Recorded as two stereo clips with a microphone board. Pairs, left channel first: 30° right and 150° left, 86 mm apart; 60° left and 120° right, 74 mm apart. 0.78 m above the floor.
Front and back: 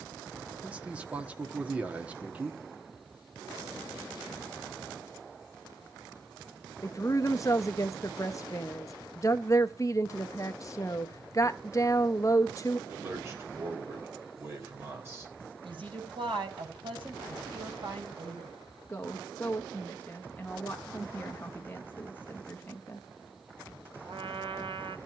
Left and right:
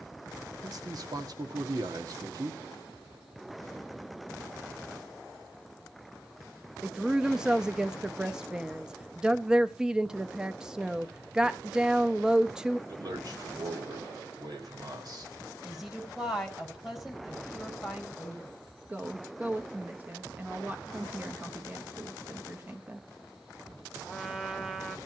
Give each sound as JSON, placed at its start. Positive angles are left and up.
{"t": 0.6, "sound": "a man speaking", "azimuth_deg": -140, "distance_m": 1.4}
{"t": 6.8, "sound": "a woman speaking", "azimuth_deg": -45, "distance_m": 0.5}
{"t": 12.9, "sound": "a man speaking", "azimuth_deg": -150, "distance_m": 4.0}
{"t": 15.6, "sound": "a woman speaking", "azimuth_deg": 155, "distance_m": 3.5}
{"t": 18.9, "sound": "a woman speaking", "azimuth_deg": -75, "distance_m": 0.8}
{"t": 24.0, "sound": "a trumpet", "azimuth_deg": 150, "distance_m": 2.5}